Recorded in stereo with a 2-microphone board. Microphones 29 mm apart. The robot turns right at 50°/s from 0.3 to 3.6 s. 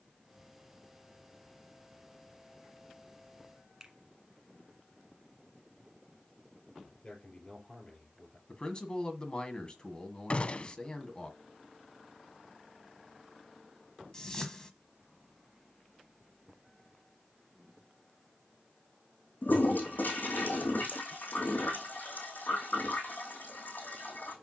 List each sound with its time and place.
3.8 s a finger snap: 25° right (ahead or behind), 1.4 m
7.0 s a man speaking: 30° left (ahead or behind), 4.5 m
8.5 s a man speaking: 30° left (ahead or behind), 1.4 m
10.3 s a gunshot: 45° left (ahead or behind), 0.5 m
14.1 s a whoosh: 25° left (ahead or behind), 1.3 m
19.4 s a toilet flushing: 85° left, 2 m